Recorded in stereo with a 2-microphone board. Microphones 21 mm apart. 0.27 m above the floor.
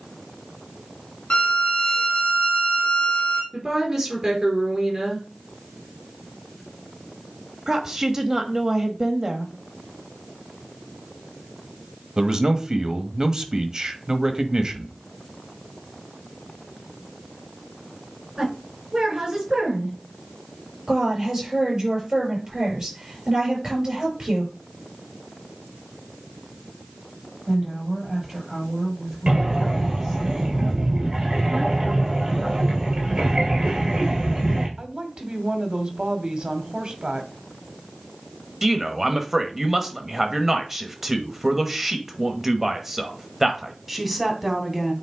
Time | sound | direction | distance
1.3 | a violin | 50° left (ahead or behind) | 1.2 m
3.5 | a woman speaking | 25° right (ahead or behind) | 4.5 m
7.7 | a woman speaking | 20° right (ahead or behind) | 1.0 m
12.2 | a man speaking | 30° right (ahead or behind) | 1.1 m
18.4 | a woman speaking | 30° right (ahead or behind) | 4.5 m
20.9 | a woman speaking | 25° right (ahead or behind) | 6 m
27.5 | a woman speaking | 15° right (ahead or behind) | 6 m
29.3 | breathing | 35° right (ahead or behind) | 3.5 m
34.8 | a woman speaking | 40° right (ahead or behind) | 1.4 m
38.6 | a man speaking | 10° right (ahead or behind) | 0.9 m
43.9 | a woman speaking | 5° right (ahead or behind) | 1.7 m